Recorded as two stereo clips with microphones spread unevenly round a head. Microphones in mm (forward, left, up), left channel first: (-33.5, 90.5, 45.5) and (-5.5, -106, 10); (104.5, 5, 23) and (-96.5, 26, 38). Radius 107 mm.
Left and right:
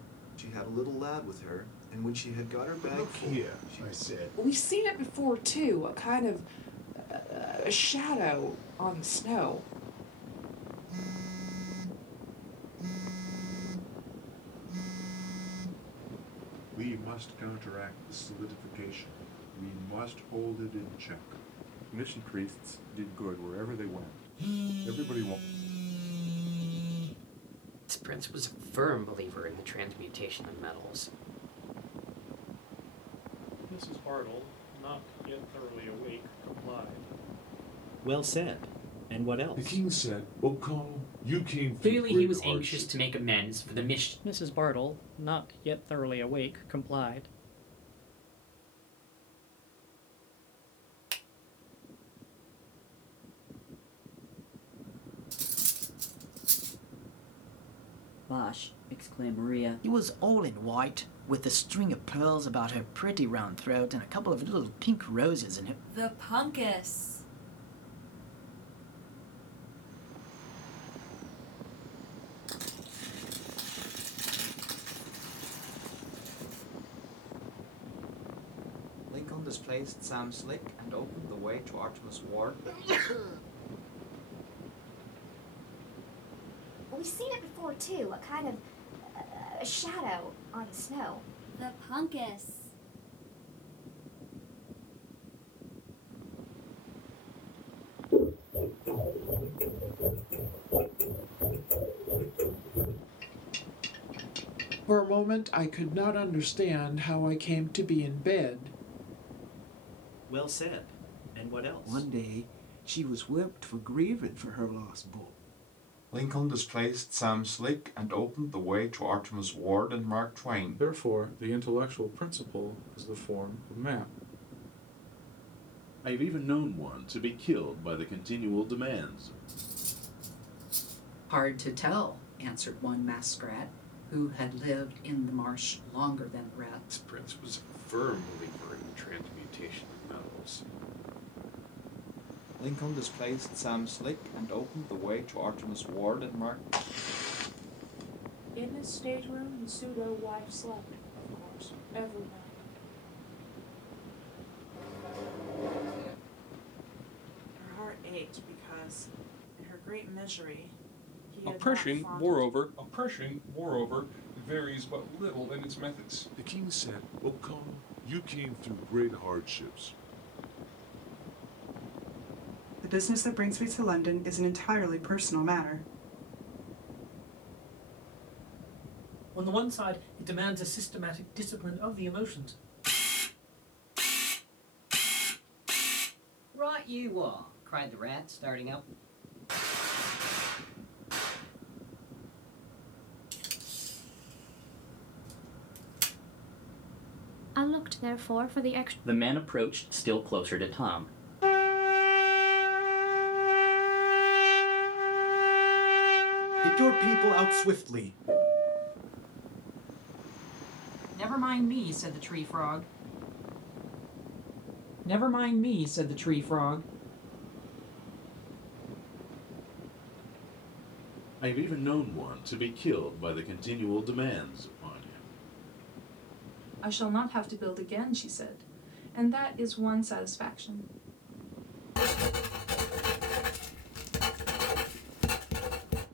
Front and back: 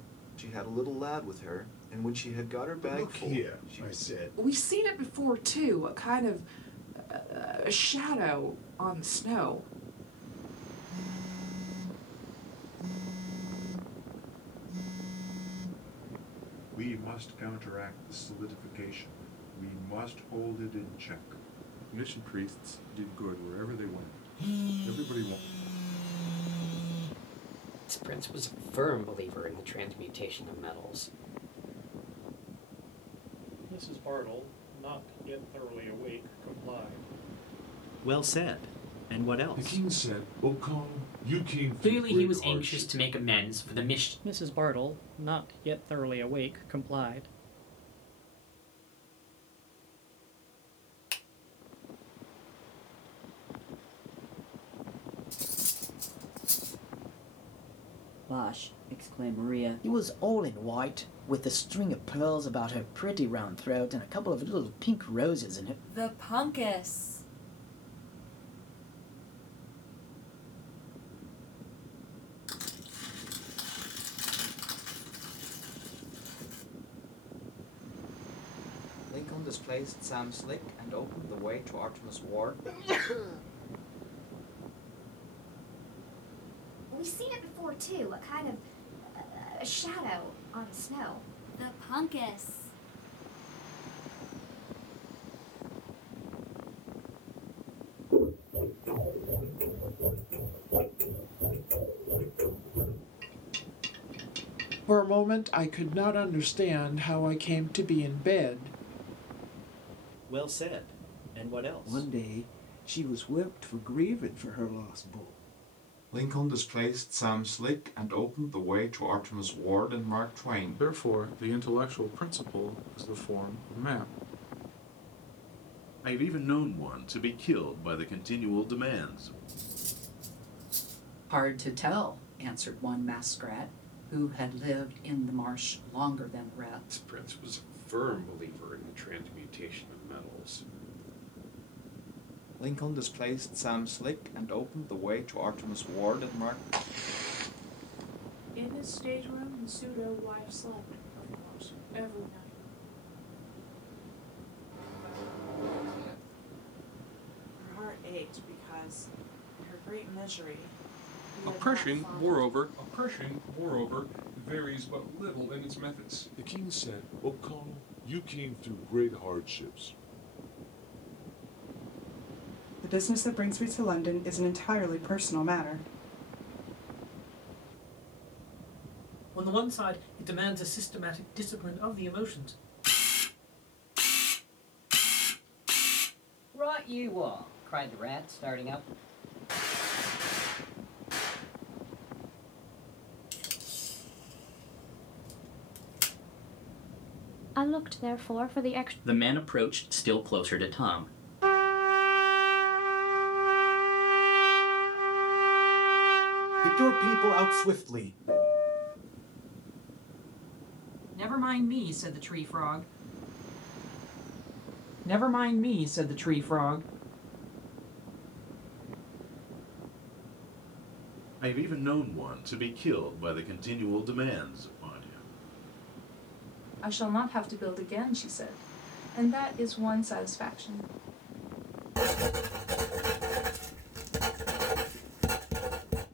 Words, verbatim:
She had a little lad with her, and when she had got her bag Look full, here, she I said. We've seen it before, too. A kind of uh, a shadow on the snow. We must counteract the solidification. We must hold it in check. Mission priests did good wherever they went. Everybody won't. This prince was a firm believer in the transmutation of metals. Missus Bartle, not yet thoroughly awake, complied. Well said. And what else? The king said, O'Connell, you came through Clearly he was hardship. Anxious to make amends for the mission. Missus Bartle, not yet thoroughly awake, complied. Bosh, exclaimed Maria. He was all in white, with a string of pearls about her pretty round throat and a couple of little pink roses in her... The punkus. Lincoln displaced Sam Slick and opened the way to Artemis Ward. We've seen it before, too. A kind of uh, a shadow on the snow. The punkus. For a moment, I could not understand how I came to be in bed. Well said. And what else? One day, she was whipped for grieving for her lost bull. Lincoln displaced Sam Slick and opened the way to Artemis Ward and Mark Twain. Therefore, the intellectual principle is the form of man. I've even known one to be killed by the continual demands. Hard to tell, answered one muskrat, who had lived in the marsh longer than the rest. This prince was a firm believer in the transmutation of metals. Lincoln displaced Sam Slick and opened the way to Artemis Ward and Mark. In his stateroom, the pseudo-wife slept, of course, every night. Her heart ached because, in her great misery, oppression, moreover, oppression, moreover, varies but little in its methods. The king said, O'Connell, you came through great hardships. The business that brings me to London is an entirely personal matter. On the one side, it demands a systematic discipline of the emotions. Right you are, cried the rat, starting up. I looked, therefore, for the extra... The man approached still closer to Tom. Get your people out swiftly. Never mind me, said the tree frog. Never mind me, said the tree frog. I've even known one to be killed by the continual demands upon him. I shall not have to build again, she said, and that is one satisfaction.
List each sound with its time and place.
0.4 s a man speaking: 80° left, 1.2 m
2.8 s a man speaking: 55° right, 2.5 m
4.4 s a woman speaking: 150° left, 1.1 m
10.9 s a phone buzzing: 125° right, 0.6 m
16.8 s a man speaking: 50° right, 2.5 m
21.9 s a man speaking: 165° right, 0.9 m
24.4 s a phone buzzing: 25° left, 1.2 m
27.9 s a man speaking: 70° right, 0.9 m
33.7 s a man speaking: 125° left, 1.8 m
38.0 s a man speaking: 20° right, 0.7 m
39.6 s a man speaking: 175° left, 1.2 m
41.8 s a man speaking: 30° right, 1.5 m
44.2 s a man speaking: 135° left, 0.5 m
51.1 s a finger snap: 50° right, 0.9 m
55.3 s cutlery clinking: 85° right, 1.0 m
58.3 s a man speaking: 125° left, 0.6 m
59.8 s a man speaking: 80° right, 0.6 m
65.8 s a woman speaking: 85° right, 2 m
72.5 s crushing: 40° right, 2 m
79.1 s a man speaking: 55° right, 1.5 m
82.7 s a sneeze: 95° right, 1.1 m
86.9 s a woman speaking: 160° right, 2 m
91.5 s a woman speaking: 10° right, 0.9 m
98.1 s scissors: 155° left, 2.5 m
103.2 s cutlery clinking: 140° left, 2 m
104.9 s a woman speaking: 45° left, 0.7 m
110.3 s a man speaking: 110° left, 1.3 m
111.8 s a woman speaking: 65° right, 0.6 m
116.1 s a man speaking: 165° right, 3 m
120.8 s a man speaking: 25° right, 1.1 m
126.0 s a man speaking: 10° right, 1.0 m
129.5 s cutlery clinking: 155° right, 2.0 m
131.3 s a woman speaking: 130° left, 1.9 m
136.9 s a man speaking: 130° left, 1.2 m
142.6 s a man speaking: 45° left, 0.8 m
146.7 s a crack: 130° left, 0.9 m
148.6 s a woman speaking: 175° left, 1.9 m
154.7 s a microwave: 175° right, 2.5 m
157.6 s a woman speaking: 110° right, 1.9 m
161.5 s a man speaking: 155° left, 0.6 m
162.8 s a man speaking: 155° right, 1.6 m
166.4 s a man speaking: 70° right, 0.6 m
172.8 s a woman speaking: 75° right, 1.9 m
179.3 s a man speaking: 45° right, 2 m
182.8 s a camera shutter: 10° left, 0.8 m
186.5 s a man speaking: 90° right, 1.8 m
189.5 s a gunshot: 55° right, 1.5 m
193.3 s tape being pulled: 30° right, 1.5 m
197.6 s a woman speaking: 95° right, 0.6 m
199.1 s a man speaking: 5° left, 0.7 m
201.4 s a trumpet: 155° left, 1.3 m
206.6 s a man speaking: 115° right, 1.1 m
208.3 s a piano: 15° right, 1.6 m
211.2 s a woman speaking: 175° right, 3 m
215.1 s a woman speaking: 75° left, 0.7 m
221.4 s a man speaking: 160° left, 1.3 m
226.8 s a woman speaking: 80° right, 2.5 m
232.0 s writing: 95° left, 0.9 m